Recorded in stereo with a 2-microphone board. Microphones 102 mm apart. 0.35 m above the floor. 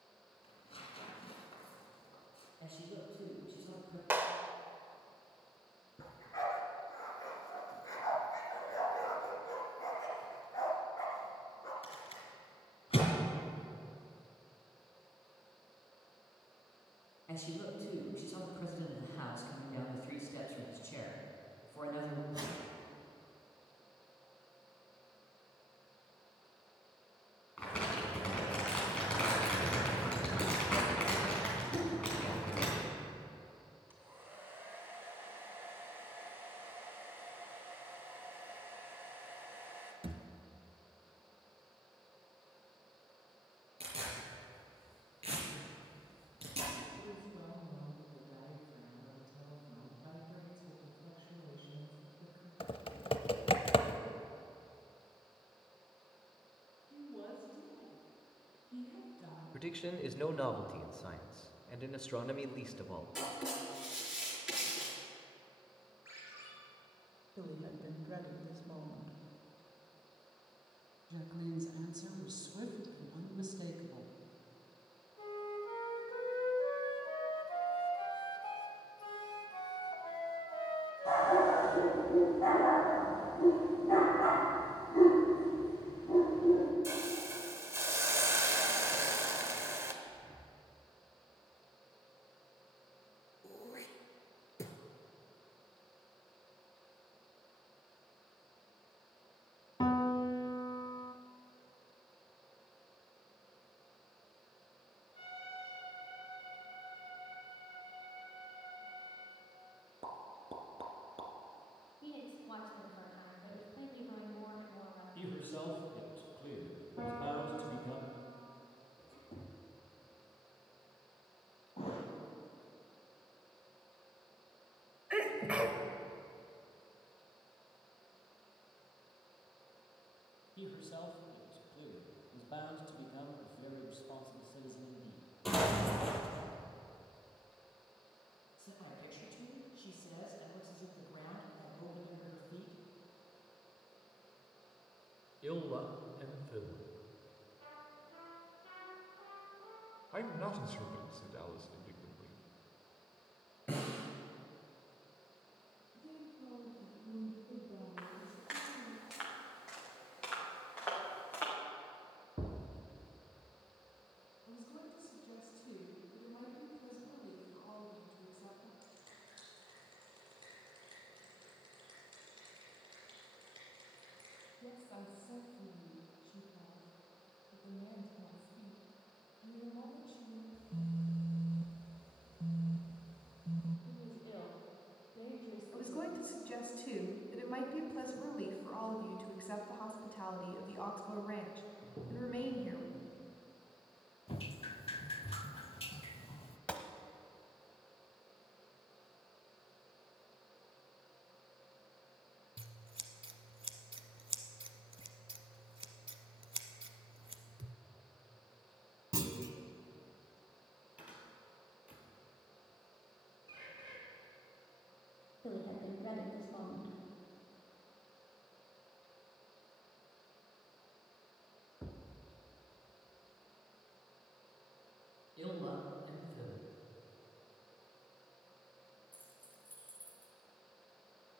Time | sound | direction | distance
0.4 | tearing paper | 65° left (ahead or behind) | 2.5 m
2.6 | a man speaking | 65° right (ahead or behind) | 4.5 m
4.1 | a clap | 20° right (ahead or behind) | 0.6 m
6.0 | a dog barking | 35° left (ahead or behind) | 2.5 m
11.8 | a rattle | 70° left (ahead or behind) | 4 m
17.3 | a man speaking | 25° left (ahead or behind) | 3 m
22.3 | a whoosh | 40° right (ahead or behind) | 3 m
27.6 | crumpling | 10° left (ahead or behind) | 3.5 m
31.7 | a whoosh | 40° right (ahead or behind) | 5.5 m
33.9 | a hair dryer | 20° right (ahead or behind) | 1.8 m
40.0 | a thud | 75° right (ahead or behind) | 1.0 m
43.8 | tearing paper | 80° right | 4.5 m
47.0 | a woman speaking | 45° right (ahead or behind) | 4 m
52.6 | typing on a keyboard | 60° left (ahead or behind) | 0.5 m
56.9 | a woman speaking | 10° right (ahead or behind) | 4 m
59.5 | a man speaking | 5° left (ahead or behind) | 0.8 m
63.1 | writing | 5° right (ahead or behind) | 5.5 m
66.0 | a ringtone | 30° right (ahead or behind) | 6 m
67.3 | a woman speaking | 35° right (ahead or behind) | 1.5 m
71.1 | a woman speaking | 45° right (ahead or behind) | 1.8 m
75.2 | a flute | 60° left (ahead or behind) | 1.5 m
81.0 | a dog barking | 25° left (ahead or behind) | 4.5 m
86.8 | a hiss | 25° right (ahead or behind) | 1.0 m
90.0 | breathing | 45° left (ahead or behind) | 3.5 m
93.4 | throat clearing | 30° left (ahead or behind) | 1.1 m
99.8 | a piano | 45° left (ahead or behind) | 0.7 m
105.2 | a trumpet | 70° left (ahead or behind) | 4 m
110.0 | a pop | 70° right (ahead or behind) | 1.2 m
112.0 | a woman speaking | 50° left (ahead or behind) | 2 m
115.2 | a man speaking | 20° left (ahead or behind) | 3 m
117.0 | a piano | 50° right (ahead or behind) | 5.5 m
119.0 | a squeak | 65° left (ahead or behind) | 3 m
121.8 | a thud | 75° left (ahead or behind) | 3.5 m
125.1 | a sneeze | 10° right (ahead or behind) | 1.2 m
130.6 | a man speaking | 55° left (ahead or behind) | 1.7 m
135.4 | an explosion | centre (ahead or behind) | 2.5 m
138.6 | a man speaking | 50° left (ahead or behind) | 3.5 m
145.4 | a man speaking | 10° right (ahead or behind) | 1.1 m
147.6 | a trumpet | 70° right (ahead or behind) | 4.5 m
150.1 | a man speaking | 10° left (ahead or behind) | 1.1 m
153.7 | a snare drum | 15° left (ahead or behind) | 5.5 m
155.9 | a woman speaking | 70° right (ahead or behind) | 4.5 m
158.0 | footsteps | 10° right (ahead or behind) | 4.5 m
162.4 | a thud | 85° right | 1.4 m
164.5 | a woman speaking | 55° left (ahead or behind) | 3 m
168.8 | a finger snap | 55° right (ahead or behind) | 4.5 m
174.6 | a woman speaking | 55° left (ahead or behind) | 2.0 m
180.5 | a phone buzzing | 20° right (ahead or behind) | 0.7 m
183.9 | a woman speaking | 50° left (ahead or behind) | 1.5 m
185.7 | a woman speaking | 15° left (ahead or behind) | 2 m
191.8 | a crack | 50° right (ahead or behind) | 4 m
194.3 | dripping | 65° left (ahead or behind) | 0.5 m
196.7 | a gunshot | 15° left (ahead or behind) | 0.8 m
202.6 | scissors | 65° right (ahead or behind) | 0.8 m
209.1 | a clunk | 45° right (ahead or behind) | 0.9 m
211.0 | a cupboard door | 15° right (ahead or behind) | 2.5 m
213.5 | a bird | 45° right (ahead or behind) | 3.5 m
215.4 | a woman speaking | 50° left (ahead or behind) | 1.4 m
221.8 | a thud | 5° right (ahead or behind) | 1.3 m
225.4 | a man speaking | 65° right (ahead or behind) | 3 m
229.1 | keys jangling | 15° left (ahead or behind) | 2.0 m